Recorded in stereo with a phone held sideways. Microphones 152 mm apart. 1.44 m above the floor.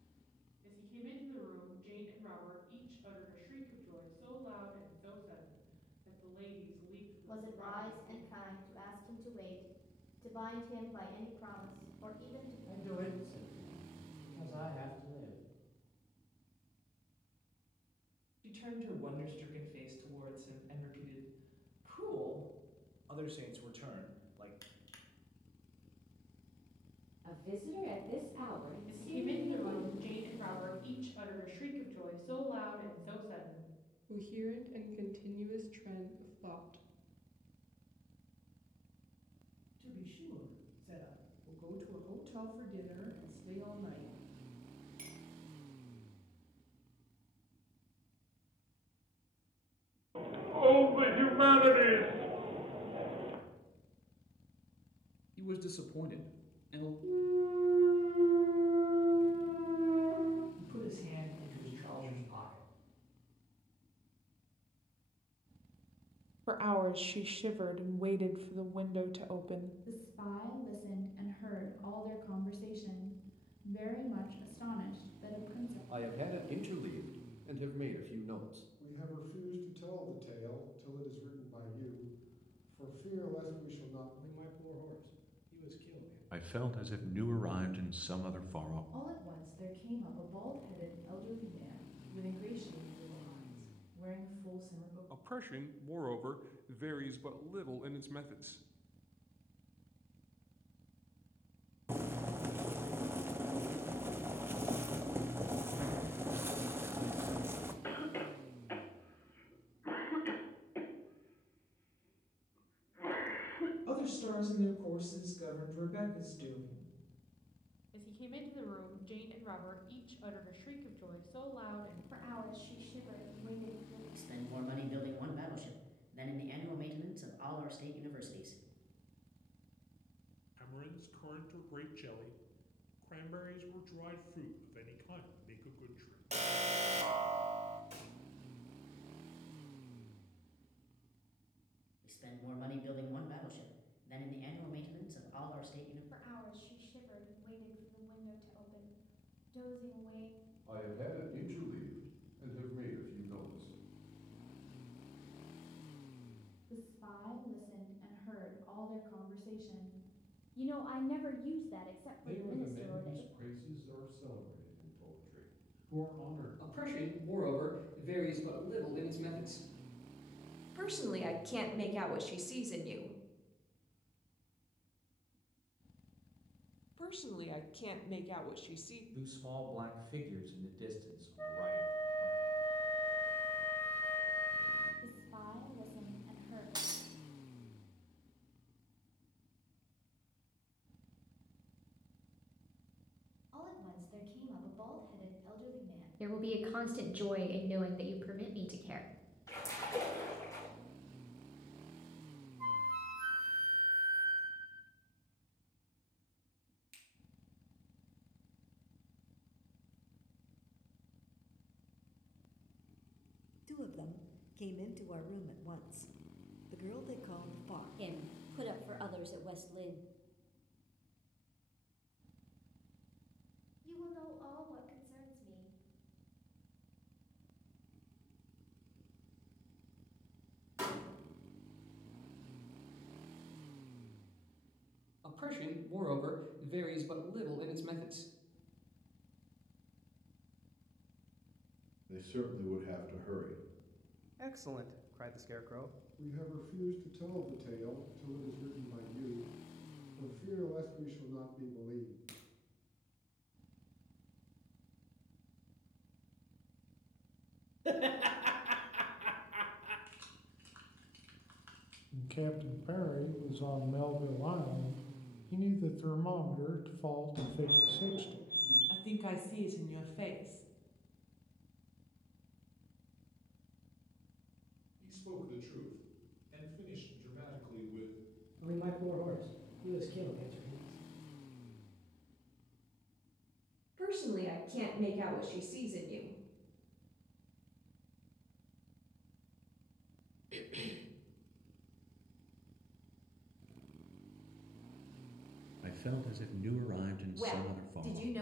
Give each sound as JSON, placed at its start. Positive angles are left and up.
{"t": 0.6, "sound": "a woman speaking", "side_deg": -75, "distance_m": 3.5}
{"t": 7.3, "sound": "a woman speaking", "side_deg": 25, "distance_m": 1.7}
{"t": 12.7, "sound": "a man speaking", "side_deg": 15, "distance_m": 2.0}
{"t": 18.4, "sound": "a woman speaking", "side_deg": -60, "distance_m": 3.0}
{"t": 23.1, "sound": "a man speaking", "side_deg": -35, "distance_m": 1.4}
{"t": 24.6, "sound": "crushing", "side_deg": 25, "distance_m": 1.3}
{"t": 27.2, "sound": "a woman speaking", "side_deg": -60, "distance_m": 2.5}
{"t": 28.9, "sound": "a woman speaking", "side_deg": 50, "distance_m": 2.5}
{"t": 34.1, "sound": "a woman speaking", "side_deg": -55, "distance_m": 1.0}
{"t": 39.8, "sound": "a man speaking", "side_deg": -45, "distance_m": 4.0}
{"t": 41.5, "sound": "a woman speaking", "side_deg": -40, "distance_m": 1.5}
{"t": 45.0, "sound": "a clink", "side_deg": -65, "distance_m": 1.7}
{"t": 50.1, "sound": "a shout", "side_deg": -35, "distance_m": 0.9}
{"t": 55.4, "sound": "a man speaking", "side_deg": 80, "distance_m": 0.8}
{"t": 57.0, "sound": "a clunk", "side_deg": -45, "distance_m": 0.8}
{"t": 60.6, "sound": "a man speaking", "side_deg": -80, "distance_m": 1.9}
{"t": 66.5, "sound": "a woman speaking", "side_deg": -40, "distance_m": 0.5}
{"t": 69.9, "sound": "a woman speaking", "side_deg": 80, "distance_m": 1.6}
{"t": 75.9, "sound": "a man speaking", "side_deg": -45, "distance_m": 1.1}
{"t": 78.8, "sound": "a man speaking", "side_deg": 40, "distance_m": 2.0}
{"t": 84.2, "sound": "a man speaking", "side_deg": 85, "distance_m": 1.5}
{"t": 86.3, "sound": "a man speaking", "side_deg": -10, "distance_m": 0.7}
{"t": 88.9, "sound": "a woman speaking", "side_deg": -65, "distance_m": 2.0}
{"t": 95.1, "sound": "a man speaking", "side_deg": -15, "distance_m": 0.5}
{"t": 101.9, "sound": "boiling", "side_deg": -15, "distance_m": 0.5}
{"t": 107.8, "sound": "a cough", "side_deg": 15, "distance_m": 1.3}
{"t": 113.9, "sound": "a woman speaking", "side_deg": 90, "distance_m": 2.5}
{"t": 117.9, "sound": "a woman speaking", "side_deg": 30, "distance_m": 1.1}
{"t": 122.1, "sound": "a woman speaking", "side_deg": -25, "distance_m": 2.5}
{"t": 124.1, "sound": "a man speaking", "side_deg": -65, "distance_m": 1.7}
{"t": 130.6, "sound": "a man speaking", "side_deg": 70, "distance_m": 1.0}
{"t": 136.3, "sound": "an alarm", "side_deg": -45, "distance_m": 1.0}
{"t": 137.9, "sound": "a gunshot", "side_deg": -45, "distance_m": 3.5}
{"t": 142.0, "sound": "a man speaking", "side_deg": 60, "distance_m": 1.8}
{"t": 146.1, "sound": "a woman speaking", "side_deg": 30, "distance_m": 2.0}
{"t": 150.7, "sound": "a man speaking", "side_deg": -30, "distance_m": 1.8}
{"t": 156.7, "sound": "a woman speaking", "side_deg": 25, "distance_m": 1.7}
{"t": 160.6, "sound": "a woman speaking", "side_deg": 40, "distance_m": 0.6}
{"t": 162.2, "sound": "a man speaking", "side_deg": -65, "distance_m": 2.5}
{"t": 166.6, "sound": "a man speaking", "side_deg": 70, "distance_m": 3.0}
{"t": 170.8, "sound": "a woman speaking", "side_deg": 0, "distance_m": 1.5}
{"t": 177.0, "sound": "a woman speaking", "side_deg": 35, "distance_m": 0.7}
{"t": 179.1, "sound": "a man speaking", "side_deg": -25, "distance_m": 1.5}
{"t": 181.4, "sound": "a flute", "side_deg": 10, "distance_m": 2.0}
{"t": 185.0, "sound": "a woman speaking", "side_deg": -35, "distance_m": 1.5}
{"t": 186.8, "sound": "breaking glass", "side_deg": -25, "distance_m": 1.0}
{"t": 193.5, "sound": "a woman speaking", "side_deg": -35, "distance_m": 2.5}
{"t": 196.2, "sound": "a woman speaking", "side_deg": -10, "distance_m": 0.8}
{"t": 199.5, "sound": "a splash", "side_deg": 20, "distance_m": 2.5}
{"t": 202.6, "sound": "a flute", "side_deg": -70, "distance_m": 3.5}
{"t": 206.9, "sound": "a finger snap", "side_deg": -80, "distance_m": 2.0}
{"t": 213.7, "sound": "a woman speaking", "side_deg": 50, "distance_m": 0.7}
{"t": 218.0, "sound": "a woman speaking", "side_deg": -35, "distance_m": 0.7}
{"t": 223.8, "sound": "a woman speaking", "side_deg": 5, "distance_m": 2.5}
{"t": 230.8, "sound": "a pop", "side_deg": -15, "distance_m": 3.5}
{"t": 235.2, "sound": "a man speaking", "side_deg": -35, "distance_m": 1.2}
{"t": 242.1, "sound": "a man speaking", "side_deg": -65, "distance_m": 1.8}
{"t": 244.4, "sound": "a man speaking", "side_deg": -20, "distance_m": 0.6}
{"t": 246.2, "sound": "a man speaking", "side_deg": 5, "distance_m": 3.5}
{"t": 252.3, "sound": "a crack", "side_deg": -55, "distance_m": 1.8}
{"t": 257.9, "sound": "laughter", "side_deg": -45, "distance_m": 0.8}
{"t": 260.1, "sound": "keys jangling", "side_deg": -15, "distance_m": 1.7}
{"t": 262.1, "sound": "a man speaking", "side_deg": 35, "distance_m": 1.0}
{"t": 267.4, "sound": "a fire alarm", "side_deg": 65, "distance_m": 3.0}
{"t": 268.9, "sound": "a woman speaking", "side_deg": 40, "distance_m": 1.2}
{"t": 275.0, "sound": "a man speaking", "side_deg": -70, "distance_m": 4.0}
{"t": 278.6, "sound": "a man speaking", "side_deg": -85, "distance_m": 1.2}
{"t": 284.0, "sound": "a woman speaking", "side_deg": -85, "distance_m": 1.5}
{"t": 290.5, "sound": "a cough", "side_deg": -45, "distance_m": 0.8}
{"t": 295.8, "sound": "a man speaking", "side_deg": -70, "distance_m": 0.5}
{"t": 297.3, "sound": "a woman speaking", "side_deg": -15, "distance_m": 1.7}